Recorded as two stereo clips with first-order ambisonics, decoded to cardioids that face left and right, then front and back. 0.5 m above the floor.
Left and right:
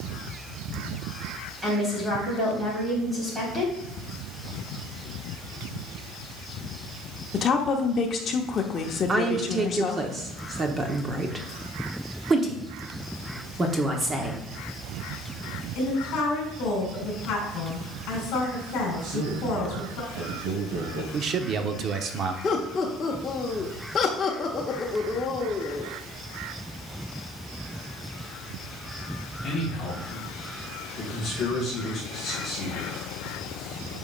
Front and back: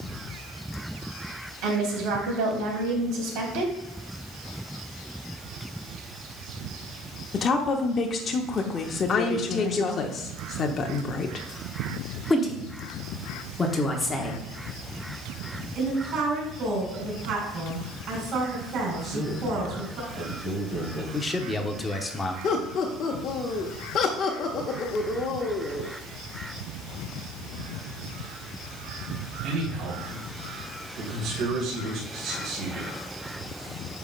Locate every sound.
1.6 s a woman speaking: 165° right, 3.5 m
7.3 s a woman speaking: 45° left, 0.8 m
9.1 s a woman speaking: 30° right, 0.8 m
12.3 s a woman speaking: 55° right, 1.1 m
15.8 s a woman speaking: 125° left, 3.5 m
19.0 s a man speaking: 95° right, 3 m
21.1 s a man speaking: 70° right, 0.7 m
22.4 s laughter: 30° left, 0.9 m
29.4 s a man speaking: 145° left, 2 m